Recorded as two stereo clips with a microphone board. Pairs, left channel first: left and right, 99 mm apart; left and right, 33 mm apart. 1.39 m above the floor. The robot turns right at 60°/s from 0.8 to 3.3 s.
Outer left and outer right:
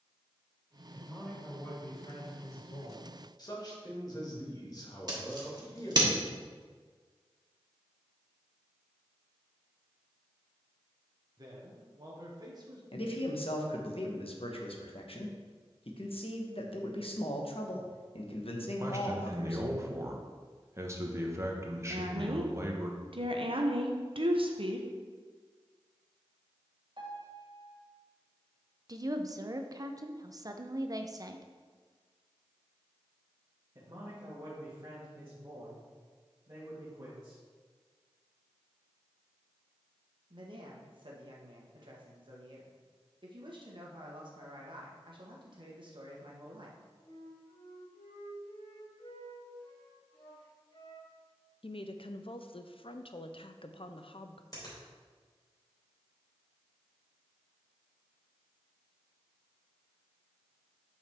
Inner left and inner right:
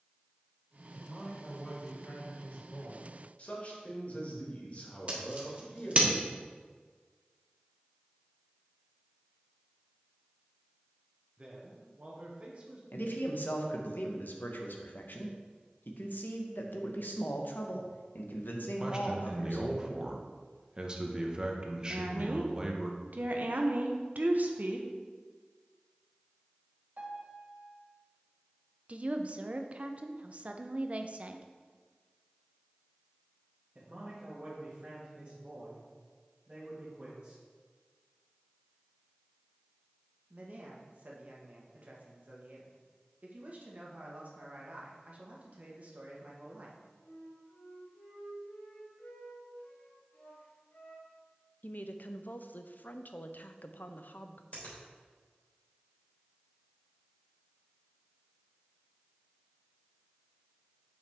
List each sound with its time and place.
0.9 s a man speaking: 15° right, 3.5 m; by 3.2 s 120° left, 3.5 m
3.4 s a man speaking: 40° left (ahead or behind), 2.0 m
5.1 s scissors: 40° right (ahead or behind), 1.5 m
11.4 s a man speaking: 40° right (ahead or behind), 1.3 m
12.9 s a man speaking: 70° left (ahead or behind), 1.0 m
18.8 s a man speaking: 30° right (ahead or behind), 1.1 m
21.9 s a woman speaking: 60° right (ahead or behind), 0.9 m
27.0 s a piano: 55° right (ahead or behind), 1.8 m
28.9 s a woman speaking: 40° right (ahead or behind), 0.6 m
33.8 s a man speaking: 35° right (ahead or behind), 1.9 m
40.3 s a man speaking: 55° right (ahead or behind), 1.5 m
47.0 s a flute: 65° left (ahead or behind), 2.5 m
51.6 s a woman speaking: 65° left (ahead or behind), 0.5 m
54.5 s a finger snap: 45° left (ahead or behind), 3.5 m